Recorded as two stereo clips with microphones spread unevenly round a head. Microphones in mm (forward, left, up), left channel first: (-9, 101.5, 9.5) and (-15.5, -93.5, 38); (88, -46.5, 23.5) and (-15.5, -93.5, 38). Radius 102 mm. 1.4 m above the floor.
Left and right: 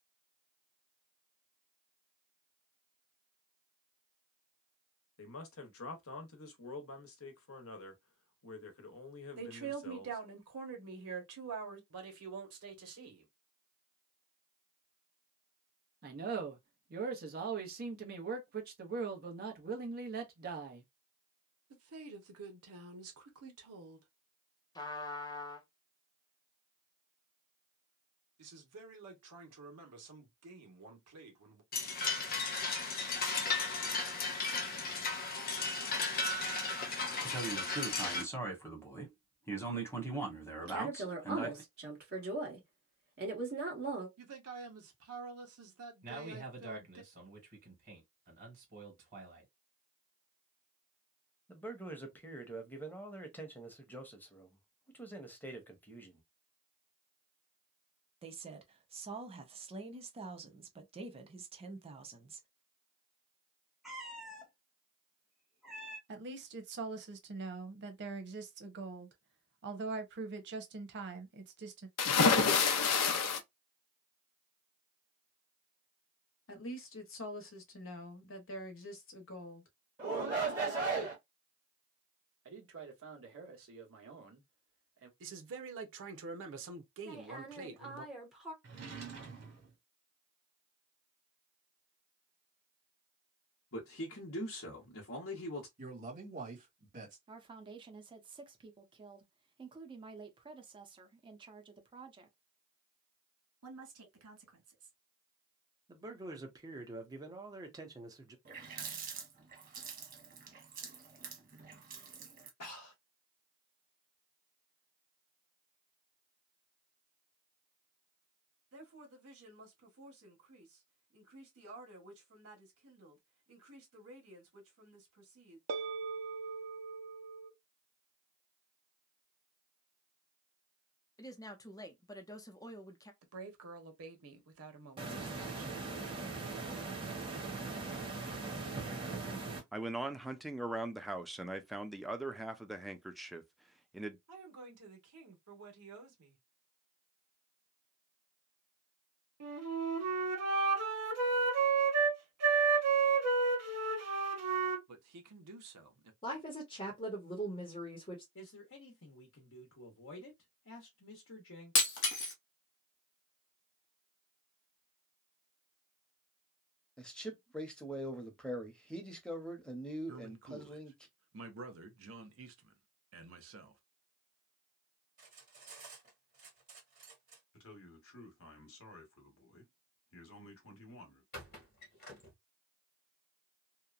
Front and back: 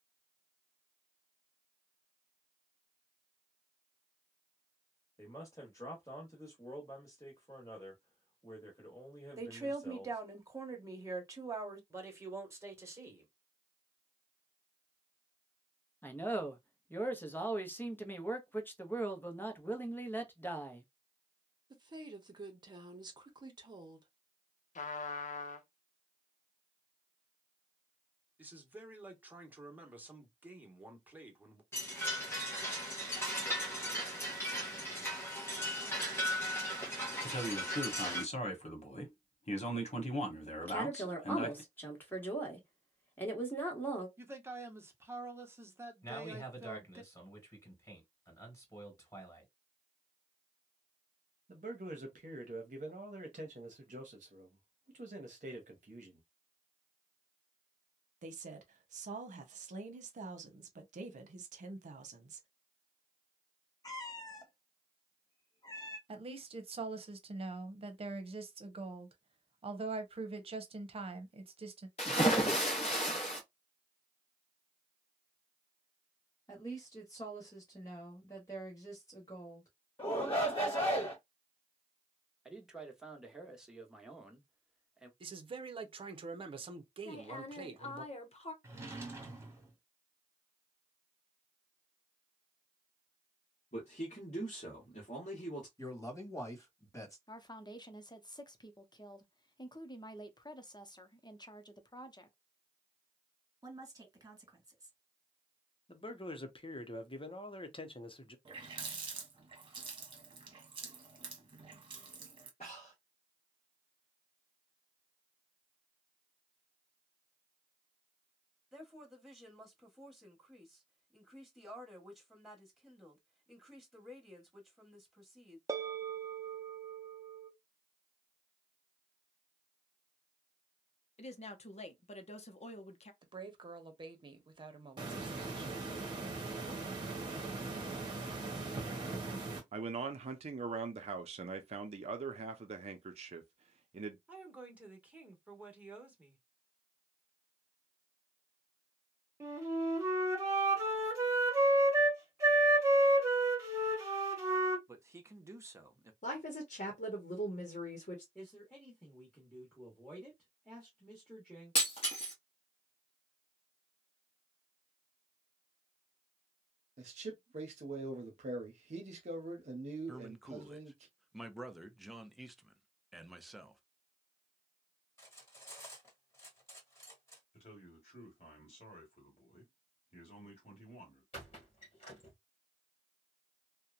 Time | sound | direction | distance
5.2 | a man speaking | 95° left | 0.9 m
9.4 | a woman speaking | 90° right | 1.2 m
11.9 | a man speaking | 85° right | 1.4 m
16.0 | a man speaking | 50° right | 0.9 m
21.7 | a woman speaking | 100° right | 0.9 m
24.8 | a trumpet | 15° left | 0.5 m
28.4 | a man speaking | 80° right | 1.2 m
31.7 | a chime | 100° left | 0.5 m
37.2 | a man speaking | 10° left | 1.0 m
40.6 | a woman speaking | 50° right | 1.3 m
44.2 | a man speaking | 85° right | 1.0 m
46.0 | a man speaking | 35° right | 1.7 m
51.5 | a man speaking | 170° left | 0.8 m
58.2 | a woman speaking | 155° right | 0.8 m
63.8 | a cat meowing | 15° right | 0.6 m
66.1 | a woman speaking | 120° right | 0.9 m
72.0 | a splash | 80° left | 0.6 m
76.5 | a woman speaking | 90° left | 1.0 m
80.0 | a shout | 25° right | 1.2 m
82.5 | a man speaking | 70° right | 1.2 m
85.2 | a man speaking | 115° right | 0.7 m
87.0 | a woman speaking | 5° right | 0.9 m
88.6 | a drawer | 90° right | 1.7 m
93.7 | a man speaking | 65° left | 0.9 m
95.8 | a man speaking | 40° right | 1.7 m
97.3 | a woman speaking | 25° right | 0.8 m
103.6 | a woman speaking | 95° right | 1.6 m
105.9 | a man speaking | 20° right | 0.8 m
108.5 | a running tap | 125° right | 1.0 m
112.6 | breathing | 85° left | 0.9 m
118.7 | a woman speaking | 65° right | 1.4 m
125.7 | a bell | 90° right | 0.7 m
131.2 | a woman speaking | 20° left | 0.6 m
133.2 | a woman speaking | 105° right | 1.0 m
135.0 | a hiss | 140° right | 0.9 m
139.7 | a man speaking | 175° left | 0.5 m
144.3 | a woman speaking | 80° right | 1.3 m
149.4 | a flute | 90° right | 1.3 m
154.9 | a man speaking | 90° right | 0.9 m
156.2 | a woman speaking | 25° left | 0.8 m
158.3 | a man speaking | 110° left | 0.8 m
161.8 | breaking glass | 80° left | 0.9 m
167.0 | a man speaking | 170° left | 0.8 m
170.1 | a man speaking | 65° right | 0.7 m
175.2 | cutlery clinking | 45° right | 1.6 m
177.5 | a man speaking | 75° left | 1.2 m
181.3 | a squeak | 60° left | 1.7 m